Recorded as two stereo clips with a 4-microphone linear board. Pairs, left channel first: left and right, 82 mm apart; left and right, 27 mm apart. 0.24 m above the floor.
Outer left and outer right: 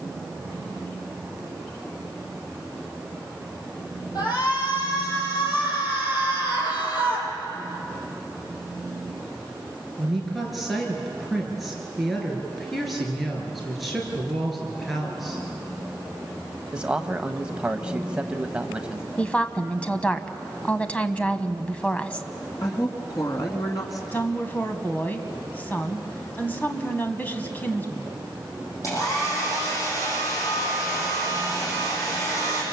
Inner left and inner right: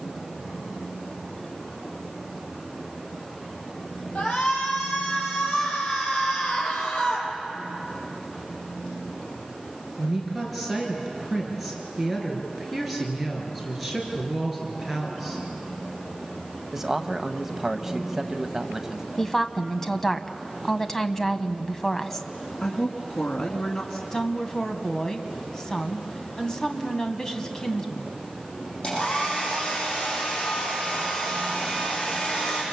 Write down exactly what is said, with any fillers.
When he caught sight of the prince, he uttered piercing yells which shook the walls of the palace. This offer on his part she accepted without much hesitation. We fought them until dark, all the time driving them before us. I hope, Cora, you are not... Some were for a boy, some, and some for an ambitious kinsman.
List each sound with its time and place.
4.2 s a shout: 55° left (ahead or behind), 7.5 m
10.0 s a woman speaking: centre (ahead or behind), 4.5 m
16.7 s a man speaking: 15° right (ahead or behind), 1.2 m
19.2 s a woman speaking: 15° left (ahead or behind), 1.2 m
22.6 s a woman speaking: 50° left (ahead or behind), 2 m
24.1 s a woman speaking: 20° left (ahead or behind), 2.0 m
28.8 s a hair dryer: 40° left (ahead or behind), 9 m